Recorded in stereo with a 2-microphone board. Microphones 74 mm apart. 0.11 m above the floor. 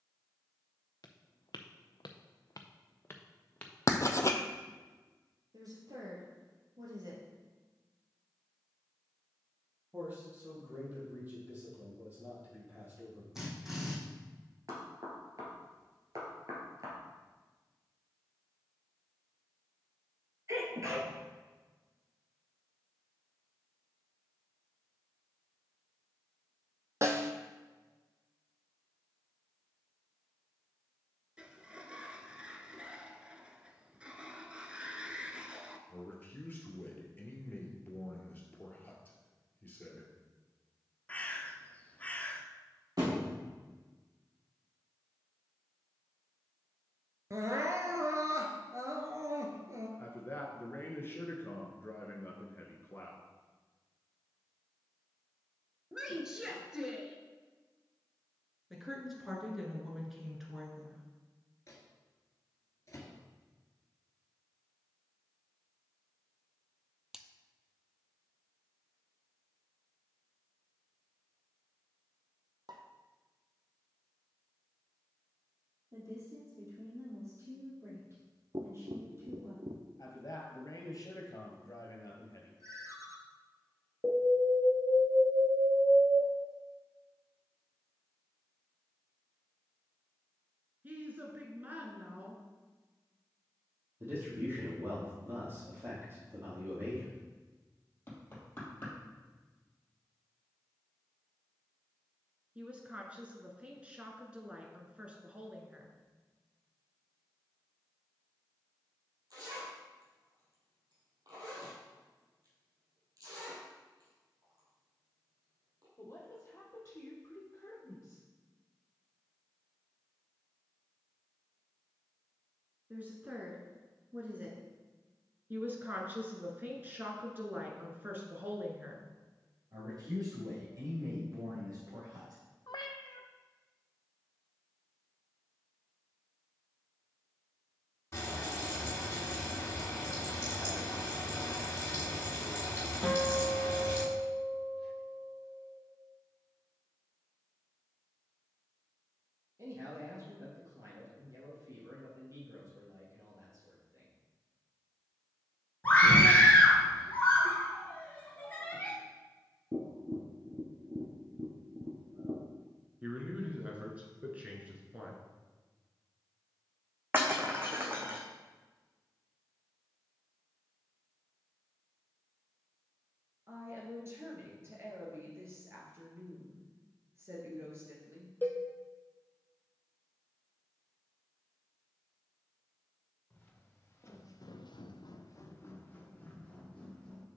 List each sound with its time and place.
1.0 s footsteps: 55° left (ahead or behind), 1.0 m; by 3.7 s 20° left (ahead or behind), 1.4 m
3.9 s writing: 45° left (ahead or behind), 0.6 m
5.5 s a woman speaking: 55° right (ahead or behind), 2.5 m
9.9 s a man speaking: 25° right (ahead or behind), 3.5 m
13.3 s a drill: 5° right (ahead or behind), 3 m
14.7 s knocking: 50° right (ahead or behind), 2 m
20.5 s a sneeze: 45° right (ahead or behind), 1.9 m
27.0 s a snare drum: 40° right (ahead or behind), 0.7 m
31.4 s a sliding door: 15° right (ahead or behind), 0.6 m
35.9 s a man speaking: 25° left (ahead or behind), 2.0 m
41.1 s a bird: 20° left (ahead or behind), 0.6 m
43.0 s a thud: 60° right (ahead or behind), 3.5 m
47.3 s crying: 45° right (ahead or behind), 1.0 m
50.0 s a man speaking: 30° left (ahead or behind), 1.3 m
55.9 s a woman speaking: 10° right (ahead or behind), 1.5 m
58.7 s a woman speaking: centre (ahead or behind), 1.8 m
61.7 s a microwave: 40° left (ahead or behind), 1.6 m
67.1 s a splash: 10° right (ahead or behind), 0.6 m
72.7 s a pop: 75° right (ahead or behind), 1.1 m
75.9 s a woman speaking: 40° right (ahead or behind), 3 m
78.5 s tapping: 70° right (ahead or behind), 0.9 m
80.0 s a man speaking: 55° left (ahead or behind), 1.9 m
82.6 s a ringtone: 45° right (ahead or behind), 1.0 m
84.0 s an alarm: 20° right (ahead or behind), 1.7 m
90.8 s a woman speaking: 25° right (ahead or behind), 1.2 m
94.0 s a man speaking: 35° right (ahead or behind), 2.5 m
98.1 s knocking: 25° left (ahead or behind), 3 m
102.5 s a woman speaking: 15° right (ahead or behind), 1.1 m
109.3 s a zipper: 55° right (ahead or behind), 3 m
116.0 s a woman speaking: 35° left (ahead or behind), 3 m
122.9 s a woman speaking: 25° right (ahead or behind), 1.1 m
125.5 s a woman speaking: 25° right (ahead or behind), 1.3 m
129.7 s a man speaking: 55° right (ahead or behind), 3.5 m
132.7 s a cat meowing: 75° left (ahead or behind), 0.7 m
138.1 s frying: 35° left (ahead or behind), 3 m
143.0 s a guitar: 5° left (ahead or behind), 1.7 m
149.6 s a man speaking: 45° right (ahead or behind), 3 m
155.8 s a scream: 25° left (ahead or behind), 1.5 m
159.7 s tapping: 40° right (ahead or behind), 1.1 m
163.0 s a man speaking: 20° right (ahead or behind), 1.4 m
167.1 s breaking glass: 30° right (ahead or behind), 1.4 m
173.5 s a woman speaking: 35° right (ahead or behind), 2.5 m
178.4 s a cowbell: 25° left (ahead or behind), 1.1 m
183.3 s footsteps: 20° left (ahead or behind), 2 m; by 187.3 s 10° left (ahead or behind), 3 m